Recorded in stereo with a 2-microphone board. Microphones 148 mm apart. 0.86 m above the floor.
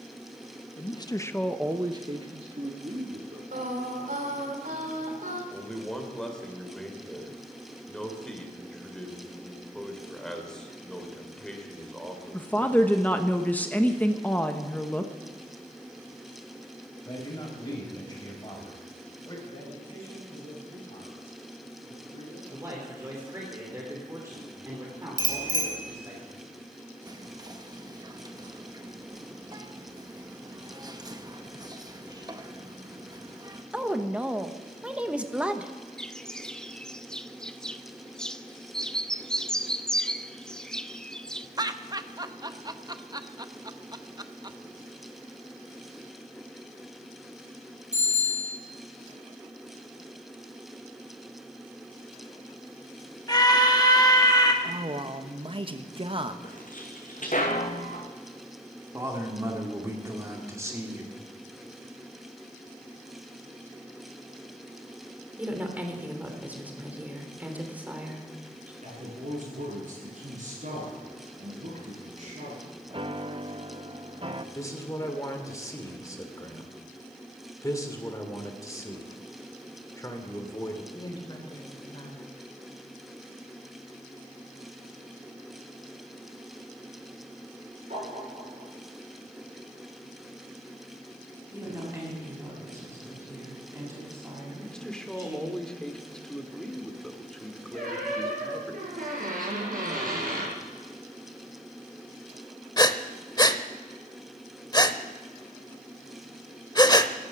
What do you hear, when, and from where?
0.8 s a man speaking: 35° left (ahead or behind), 1.2 m; by 3.4 s 45° right (ahead or behind), 2.5 m
3.5 s singing: 70° right (ahead or behind), 2.5 m
5.5 s a man speaking: 5° left (ahead or behind), 2.5 m
12.3 s a woman speaking: 10° left (ahead or behind), 0.9 m
17.1 s a man speaking: 25° left (ahead or behind), 5 m
19.5 s a man speaking: 40° left (ahead or behind), 7 m
22.5 s a man speaking: 20° right (ahead or behind), 3.5 m
25.2 s a bicycle bell: 35° left (ahead or behind), 2.5 m
27.1 s whispering: 25° right (ahead or behind), 0.8 m
33.7 s a woman speaking: 10° right (ahead or behind), 1.0 m
36.0 s a bird: 5° left (ahead or behind), 0.6 m
41.6 s laughter: 25° right (ahead or behind), 0.9 m
47.9 s a bicycle bell: 55° right (ahead or behind), 8 m
53.3 s a scream: 25° left (ahead or behind), 1.3 m
54.6 s a man speaking: 35° right (ahead or behind), 0.9 m
56.4 s footsteps: 65° left (ahead or behind), 2.5 m; by 58.1 s 55° left (ahead or behind), 3.5 m
58.9 s a man speaking: 20° right (ahead or behind), 2 m
65.4 s a woman speaking: 10° right (ahead or behind), 2.5 m
68.8 s a man speaking: 60° right (ahead or behind), 8 m
72.9 s a piano: 35° right (ahead or behind), 0.8 m
74.5 s a man speaking: 20° left (ahead or behind), 2 m
80.9 s a woman speaking: 30° left (ahead or behind), 4 m
87.9 s tapping: 55° right (ahead or behind), 8 m
91.5 s a woman speaking: 20° right (ahead or behind), 6.5 m
94.5 s a man speaking: 5° left (ahead or behind), 1.9 m
97.7 s a squeak: 70° right (ahead or behind), 6 m
102.8 s breathing: 25° left (ahead or behind), 0.8 m